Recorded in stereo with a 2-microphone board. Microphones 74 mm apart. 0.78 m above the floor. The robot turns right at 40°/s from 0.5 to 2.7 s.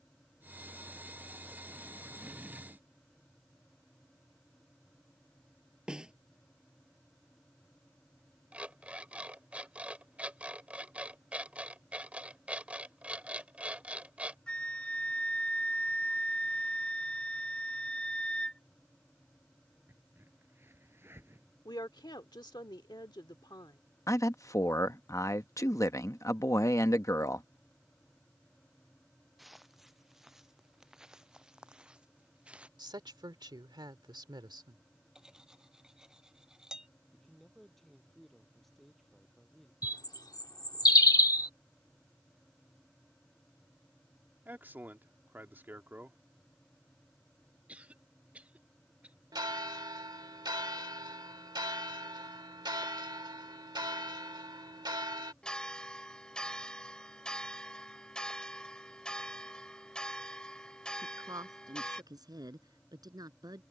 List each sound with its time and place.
5.9 s a snare drum: 10° right (ahead or behind)
8.5 s an alarm clock: 20° right (ahead or behind)
14.5 s a flute: 15° left (ahead or behind)
19.9 s a crack: 35° right (ahead or behind)
21.6 s a woman speaking: 75° left (ahead or behind)
24.1 s a man speaking: 45° left (ahead or behind)
29.4 s footsteps: centre (ahead or behind); by 32.7 s 15° right (ahead or behind)
32.8 s a woman speaking: 80° right
35.1 s cutlery clinking: 10° right (ahead or behind)
37.1 s a man speaking: centre (ahead or behind)
39.8 s a bird: 60° left (ahead or behind)
44.5 s a man speaking: 25° right (ahead or behind)
47.7 s a cough: 20° right (ahead or behind)
49.3 s a bell: 75° right (ahead or behind)
55.4 s a bell: 10° left (ahead or behind)
61.0 s a woman speaking: 60° right (ahead or behind)